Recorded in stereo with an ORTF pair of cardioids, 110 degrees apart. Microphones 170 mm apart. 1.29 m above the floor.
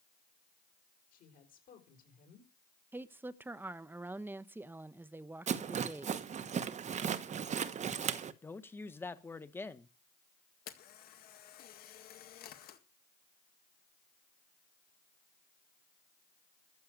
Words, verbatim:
She had spoken to him. Kate slipped her arm around Nancy Ellen as they walked to the gate. Don't use that word again.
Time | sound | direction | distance
1.1 | a woman speaking | 60° left | 5 m
2.9 | a woman speaking | 10° right | 0.8 m
5.5 | a rattle | 45° right | 1.1 m
8.4 | a woman speaking | 15° left | 1.5 m
10.7 | a camera shutter | 65° left | 2 m